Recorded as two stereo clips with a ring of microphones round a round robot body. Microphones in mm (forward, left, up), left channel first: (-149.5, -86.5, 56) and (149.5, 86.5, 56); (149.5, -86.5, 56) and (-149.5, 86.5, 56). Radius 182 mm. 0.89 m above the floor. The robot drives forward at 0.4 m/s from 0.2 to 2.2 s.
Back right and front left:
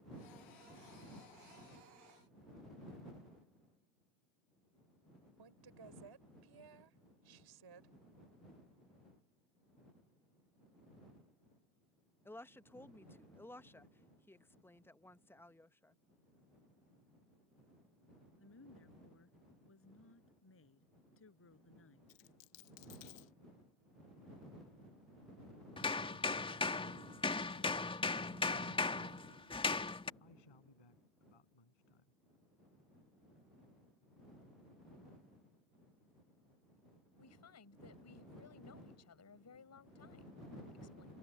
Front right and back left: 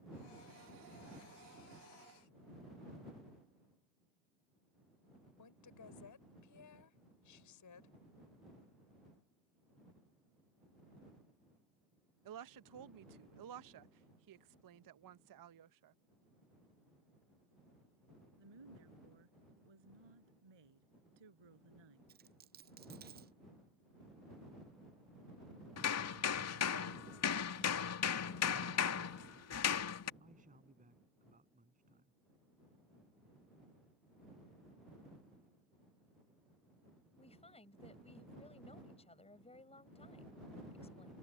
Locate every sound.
5.4 s a woman speaking: 10° left
12.2 s a woman speaking: 125° left
18.4 s a woman speaking: 155° left
22.1 s a dropped coin: 145° right
25.8 s hammering: 75° right
30.2 s a man speaking: 140° right
37.2 s a woman speaking: 105° right